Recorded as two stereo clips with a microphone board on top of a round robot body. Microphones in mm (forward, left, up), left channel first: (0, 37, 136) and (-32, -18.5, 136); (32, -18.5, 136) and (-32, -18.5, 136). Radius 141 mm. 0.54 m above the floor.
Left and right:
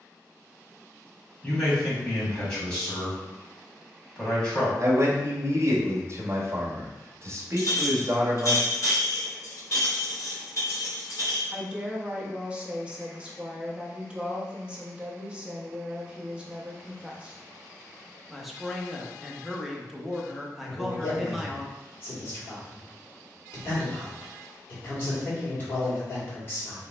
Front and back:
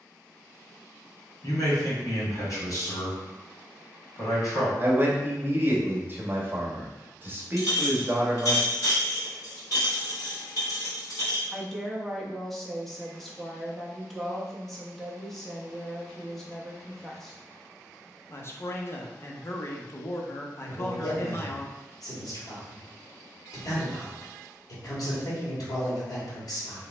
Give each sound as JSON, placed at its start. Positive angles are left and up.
{"t": 1.4, "sound": "a man speaking", "azimuth_deg": -10, "distance_m": 1.9}
{"t": 4.8, "sound": "a man speaking", "azimuth_deg": -135, "distance_m": 1.1}
{"t": 7.6, "sound": "a clink", "azimuth_deg": 20, "distance_m": 1.5}
{"t": 11.5, "sound": "a woman speaking", "azimuth_deg": -80, "distance_m": 1.0}
{"t": 18.3, "sound": "a man speaking", "azimuth_deg": -35, "distance_m": 0.8}
{"t": 20.6, "sound": "a man speaking", "azimuth_deg": 5, "distance_m": 1.9}